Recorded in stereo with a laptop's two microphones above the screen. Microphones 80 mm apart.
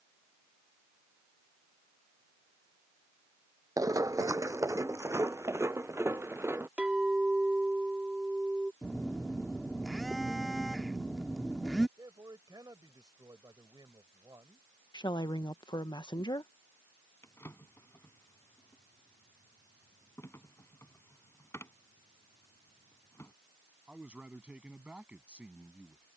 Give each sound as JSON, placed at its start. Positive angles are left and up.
{"t": 3.8, "sound": "running footsteps", "side_deg": -45}
{"t": 6.8, "sound": "a clink", "side_deg": -15}
{"t": 8.8, "sound": "a phone buzzing", "side_deg": 0}
{"t": 12.0, "sound": "a man speaking", "side_deg": -50}
{"t": 14.9, "sound": "a woman speaking", "side_deg": 65}
{"t": 17.2, "sound": "a drawer", "side_deg": 35}
{"t": 23.9, "sound": "a man speaking", "side_deg": -15}